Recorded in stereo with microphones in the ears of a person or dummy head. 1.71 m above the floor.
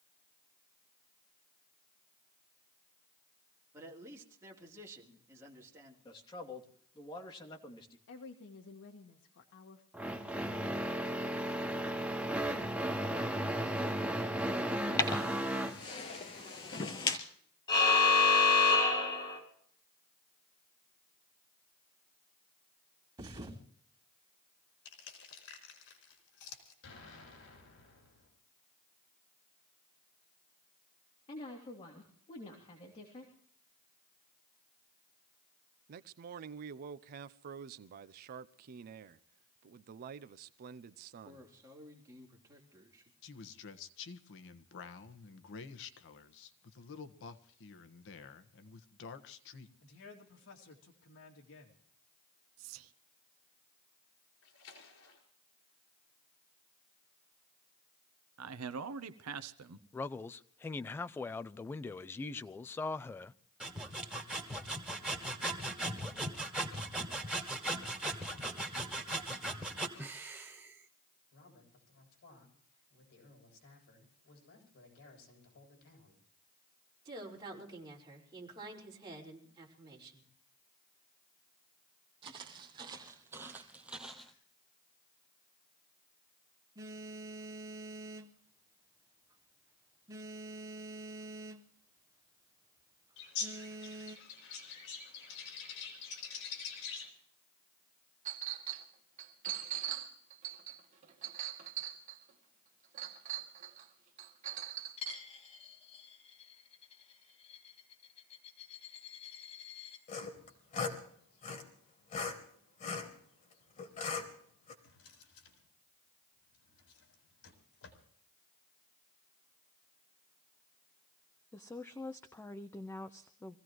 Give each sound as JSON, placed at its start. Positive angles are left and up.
{"t": 3.7, "sound": "a man speaking", "side_deg": -20, "distance_m": 3.5}
{"t": 6.0, "sound": "a man speaking", "side_deg": 25, "distance_m": 3.0}
{"t": 8.1, "sound": "a woman speaking", "side_deg": 80, "distance_m": 1.7}
{"t": 9.9, "sound": "a drill", "side_deg": -10, "distance_m": 1.9}
{"t": 15.0, "sound": "footsteps", "side_deg": 15, "distance_m": 2.0}
{"t": 17.7, "sound": "a car horn", "side_deg": 25, "distance_m": 6.5}
{"t": 23.2, "sound": "a thud", "side_deg": -25, "distance_m": 2.0}
{"t": 24.9, "sound": "crushing", "side_deg": 70, "distance_m": 5.0}
{"t": 26.8, "sound": "an explosion", "side_deg": 70, "distance_m": 9.0}
{"t": 31.3, "sound": "a woman speaking", "side_deg": 30, "distance_m": 3.0}
{"t": 35.9, "sound": "a man speaking", "side_deg": -50, "distance_m": 0.6}
{"t": 41.2, "sound": "a man speaking", "side_deg": -20, "distance_m": 3.5}
{"t": 43.2, "sound": "a man speaking", "side_deg": 65, "distance_m": 1.5}
{"t": 49.8, "sound": "a man speaking", "side_deg": 80, "distance_m": 2.5}
{"t": 52.6, "sound": "whispering", "side_deg": -75, "distance_m": 0.7}
{"t": 54.4, "sound": "a splash", "side_deg": 85, "distance_m": 4.0}
{"t": 58.4, "sound": "a man speaking", "side_deg": -80, "distance_m": 0.9}
{"t": 59.9, "sound": "a man speaking", "side_deg": 10, "distance_m": 0.5}
{"t": 63.6, "sound": "sawing", "side_deg": -5, "distance_m": 1.8}
{"t": 70.0, "sound": "breathing", "side_deg": -10, "distance_m": 0.5}
{"t": 71.3, "sound": "a man speaking", "side_deg": 60, "distance_m": 8.0}
{"t": 77.0, "sound": "a woman speaking", "side_deg": -25, "distance_m": 5.5}
{"t": 82.2, "sound": "footsteps", "side_deg": -30, "distance_m": 3.0}
{"t": 86.8, "sound": "a phone buzzing", "side_deg": -20, "distance_m": 0.7}
{"t": 93.2, "sound": "a bird", "side_deg": 70, "distance_m": 5.0}
{"t": 98.2, "sound": "a clink", "side_deg": -40, "distance_m": 2.0}
{"t": 105.0, "sound": "a dropped coin", "side_deg": 35, "distance_m": 4.5}
{"t": 110.1, "sound": "sawing", "side_deg": 40, "distance_m": 3.0}
{"t": 114.8, "sound": "a drawer", "side_deg": 75, "distance_m": 4.0}
{"t": 121.5, "sound": "a woman speaking", "side_deg": 10, "distance_m": 0.6}